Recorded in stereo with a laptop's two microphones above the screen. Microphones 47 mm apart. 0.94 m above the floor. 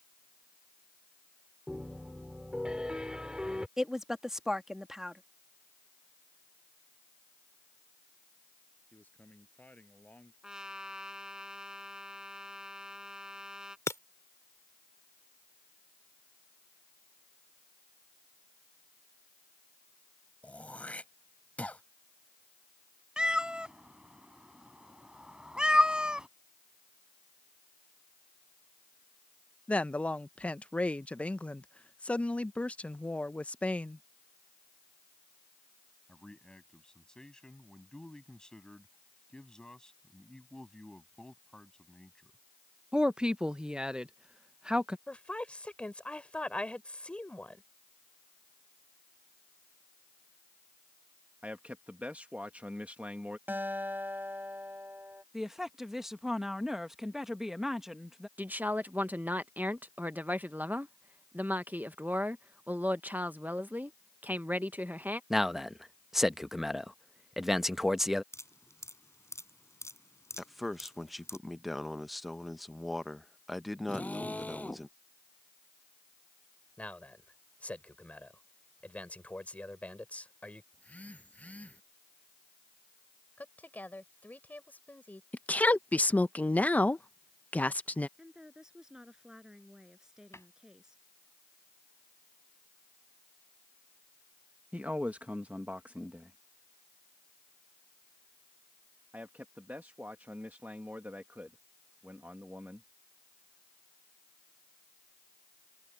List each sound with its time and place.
1.7 s a piano: 20° right (ahead or behind)
3.8 s a woman speaking: 10° right (ahead or behind)
8.9 s a man speaking: 35° left (ahead or behind)
10.4 s a trumpet: 15° right (ahead or behind)
13.9 s breaking glass: 85° left
20.4 s throat clearing: 30° left (ahead or behind)
23.2 s a cat meowing: 20° right (ahead or behind)
29.7 s a woman speaking: 25° left (ahead or behind)
36.1 s a man speaking: 15° left (ahead or behind)
42.9 s a woman speaking: 15° right (ahead or behind)
45.1 s a woman speaking: 25° left (ahead or behind)
51.4 s a man speaking: 30° right (ahead or behind)
53.5 s a guitar: 45° right (ahead or behind)
55.3 s a woman speaking: 10° right (ahead or behind)
58.4 s a woman speaking: 40° right (ahead or behind)
65.3 s a man speaking: 5° right (ahead or behind)
68.3 s dripping: 75° left (ahead or behind)
70.4 s a man speaking: centre (ahead or behind)
73.9 s a drill: 30° left (ahead or behind)
76.8 s a man speaking: 30° left (ahead or behind)
80.7 s a phone buzzing: 30° left (ahead or behind)
83.4 s a woman speaking: 35° left (ahead or behind)
85.3 s a woman speaking: 30° left (ahead or behind)
88.2 s a woman speaking: 10° right (ahead or behind)
90.3 s a cupboard door: 75° left (ahead or behind)
94.7 s a man speaking: 30° right (ahead or behind)
99.1 s a man speaking: 40° right (ahead or behind)